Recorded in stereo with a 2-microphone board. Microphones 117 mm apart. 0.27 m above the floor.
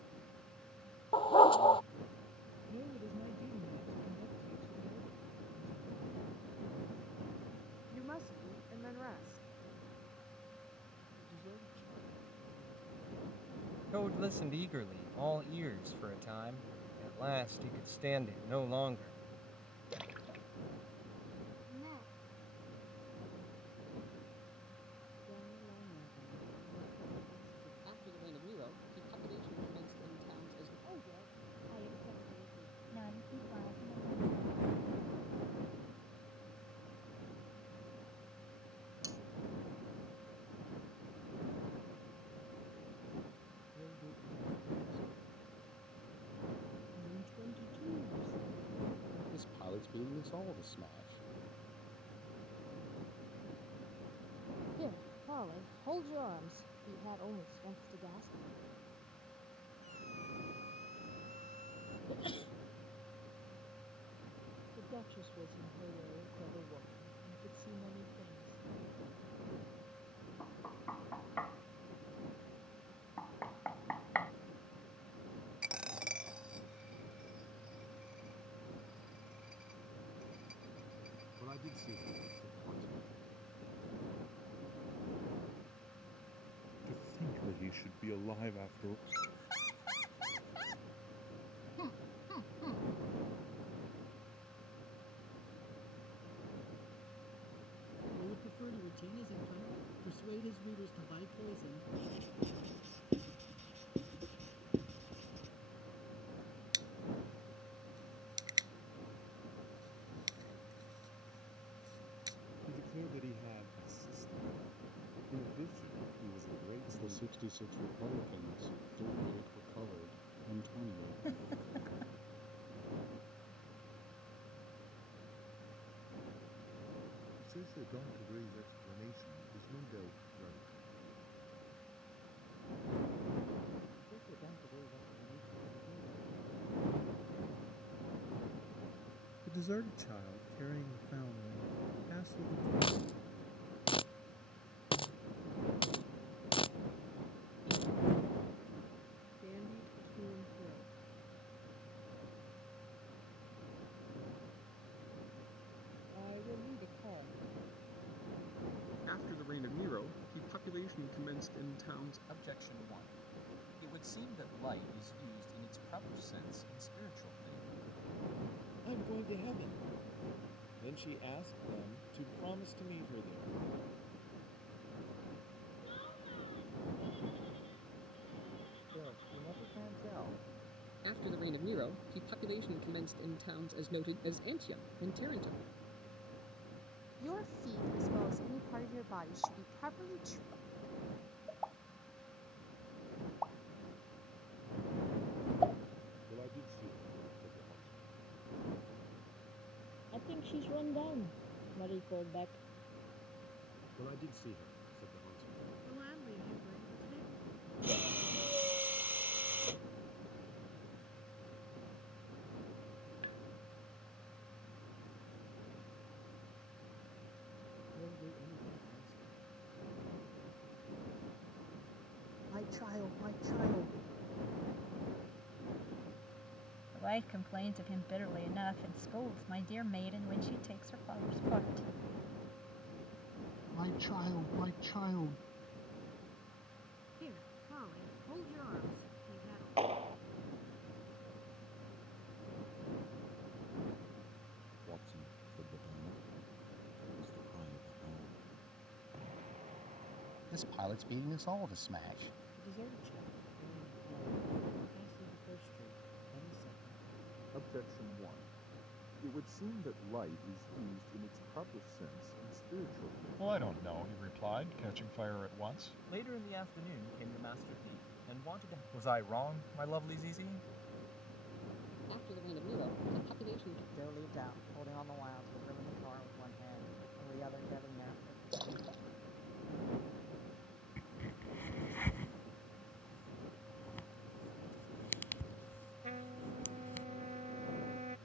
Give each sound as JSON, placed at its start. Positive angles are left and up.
{"t": 1.1, "sound": "a dog barking", "side_deg": 50}
{"t": 2.7, "sound": "a woman speaking", "side_deg": -65}
{"t": 7.9, "sound": "a woman speaking", "side_deg": -10}
{"t": 11.2, "sound": "a man speaking", "side_deg": -80}
{"t": 13.9, "sound": "a man speaking", "side_deg": -15}
{"t": 19.9, "sound": "a splash", "side_deg": -10}
{"t": 21.7, "sound": "a woman speaking", "side_deg": -30}
{"t": 25.3, "sound": "a woman speaking", "side_deg": 75}
{"t": 27.9, "sound": "a man speaking", "side_deg": -50}
{"t": 30.8, "sound": "a woman speaking", "side_deg": -55}
{"t": 32.9, "sound": "a woman speaking", "side_deg": 20}
{"t": 39.0, "sound": "cutlery clinking", "side_deg": -30}
{"t": 43.7, "sound": "a man speaking", "side_deg": -5}
{"t": 46.9, "sound": "a woman speaking", "side_deg": -70}
{"t": 49.3, "sound": "a man speaking", "side_deg": 35}
{"t": 54.8, "sound": "a woman speaking", "side_deg": -55}
{"t": 59.8, "sound": "a squeak", "side_deg": 75}
{"t": 62.1, "sound": "a sneeze", "side_deg": 50}
{"t": 64.8, "sound": "a woman speaking", "side_deg": -45}
{"t": 70.4, "sound": "knocking", "side_deg": 15}
{"t": 75.6, "sound": "a dropped coin", "side_deg": -10}
{"t": 81.4, "sound": "a man speaking", "side_deg": -35}
{"t": 86.9, "sound": "a man speaking", "side_deg": 25}
{"t": 89.1, "sound": "a squeak", "side_deg": 30}
{"t": 91.8, "sound": "laughter", "side_deg": 35}
{"t": 98.2, "sound": "a man speaking", "side_deg": 55}
{"t": 102.0, "sound": "writing", "side_deg": -70}
{"t": 106.7, "sound": "a crack", "side_deg": -35}
{"t": 112.7, "sound": "a man speaking", "side_deg": -85}
{"t": 116.9, "sound": "a man speaking", "side_deg": -40}
{"t": 121.2, "sound": "a giggle", "side_deg": 25}
{"t": 127.4, "sound": "a man speaking", "side_deg": -30}
{"t": 134.0, "sound": "a man speaking", "side_deg": 70}
{"t": 139.5, "sound": "a man speaking", "side_deg": 25}
{"t": 142.8, "sound": "a dropped coin", "side_deg": 45}
{"t": 149.4, "sound": "a woman speaking", "side_deg": -20}
{"t": 156.1, "sound": "a woman speaking", "side_deg": -55}
{"t": 159.1, "sound": "a man speaking", "side_deg": 30}
{"t": 162.3, "sound": "a man speaking", "side_deg": 35}
{"t": 168.8, "sound": "a man speaking", "side_deg": 50}
{"t": 175.8, "sound": "laughter", "side_deg": 60}
{"t": 178.9, "sound": "a man speaking", "side_deg": -20}
{"t": 181.0, "sound": "a man speaking", "side_deg": -45}
{"t": 187.2, "sound": "a woman speaking", "side_deg": 0}
{"t": 189.4, "sound": "a pop", "side_deg": 0}
{"t": 196.3, "sound": "a man speaking", "side_deg": -65}
{"t": 200.1, "sound": "a woman speaking", "side_deg": 65}
{"t": 204.0, "sound": "a man speaking", "side_deg": 55}
{"t": 205.9, "sound": "a woman speaking", "side_deg": -10}
{"t": 207.8, "sound": "a drill", "side_deg": -15}
{"t": 213.2, "sound": "tapping", "side_deg": -50}
{"t": 217.9, "sound": "a man speaking", "side_deg": 25}
{"t": 222.5, "sound": "a man speaking", "side_deg": -30}
{"t": 226.9, "sound": "a woman speaking", "side_deg": 10}
{"t": 233.7, "sound": "a man speaking", "side_deg": 40}
{"t": 237.2, "sound": "a woman speaking", "side_deg": -15}
{"t": 239.8, "sound": "a clap", "side_deg": -60}
{"t": 244.9, "sound": "a man speaking", "side_deg": -65}
{"t": 249.1, "sound": "an explosion", "side_deg": -80}
{"t": 250.5, "sound": "a man speaking", "side_deg": -40}
{"t": 252.6, "sound": "a man speaking", "side_deg": 75}
{"t": 257.5, "sound": "a man speaking", "side_deg": -30}
{"t": 263.4, "sound": "a man speaking", "side_deg": -5}
{"t": 266.1, "sound": "a man speaking", "side_deg": 25}
{"t": 268.9, "sound": "a man speaking", "side_deg": 25}
{"t": 272.1, "sound": "a man speaking", "side_deg": 60}
{"t": 273.9, "sound": "a man speaking", "side_deg": 30}
{"t": 278.5, "sound": "a splash", "side_deg": -40}
{"t": 281.0, "sound": "a crack", "side_deg": 20}
{"t": 286.0, "sound": "a trumpet", "side_deg": -80}